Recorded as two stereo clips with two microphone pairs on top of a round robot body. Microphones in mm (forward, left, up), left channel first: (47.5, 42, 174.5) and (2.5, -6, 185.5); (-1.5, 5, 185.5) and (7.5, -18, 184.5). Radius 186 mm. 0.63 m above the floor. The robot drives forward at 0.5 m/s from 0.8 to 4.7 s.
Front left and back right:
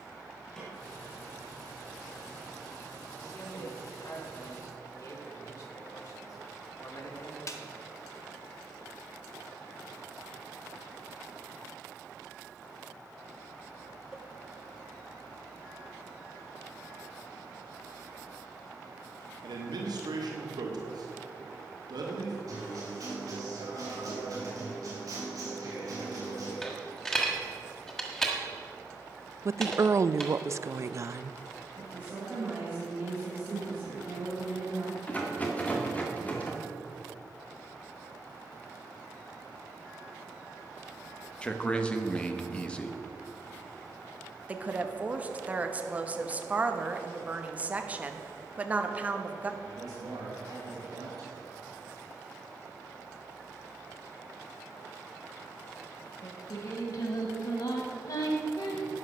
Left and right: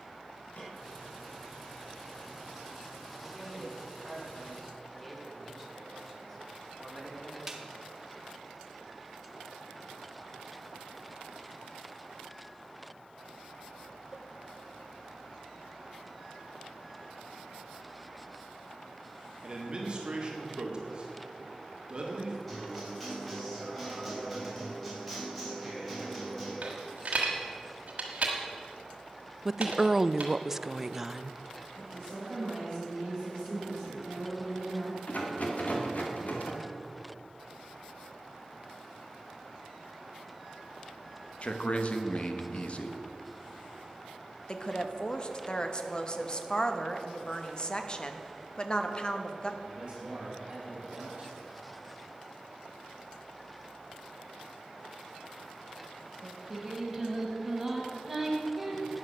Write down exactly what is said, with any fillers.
Administration photos. But the Earl knew what was going on. Check raising made easy. They could have forced their explosives farther in the burning section, but not a pound of gun.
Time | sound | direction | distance
0.6 | a snare drum | 130° left | 3 m
3.2 | a man speaking | 25° left | 3.5 m
7.5 | a snare drum | 5° left | 1.0 m
14.1 | a cowbell | 30° right | 1.3 m
19.4 | a man speaking | 120° right | 1.9 m
22.5 | a guitar | 165° right | 3.5 m
26.6 | a dropped coin | 35° right | 1.3 m
29.4 | a woman speaking | 130° right | 0.5 m
31.8 | a woman speaking | 165° left | 4 m
35.1 | a rattle | 110° left | 2 m
41.4 | a man speaking | 105° left | 1.4 m
44.5 | a woman speaking | 155° left | 1.2 m
49.6 | a man speaking | 140° right | 3.5 m
56.2 | singing | 15° left | 1.7 m